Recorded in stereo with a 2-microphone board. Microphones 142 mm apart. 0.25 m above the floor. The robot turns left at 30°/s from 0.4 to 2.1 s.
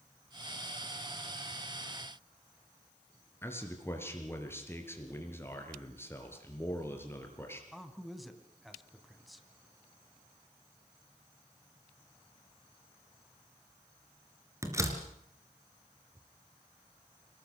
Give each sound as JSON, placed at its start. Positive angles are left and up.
{"t": 3.4, "sound": "a man speaking", "side_deg": 15, "distance_m": 4.5}
{"t": 7.7, "sound": "a man speaking", "side_deg": 0, "distance_m": 2.0}
{"t": 14.6, "sound": "a door slam", "side_deg": -20, "distance_m": 3.5}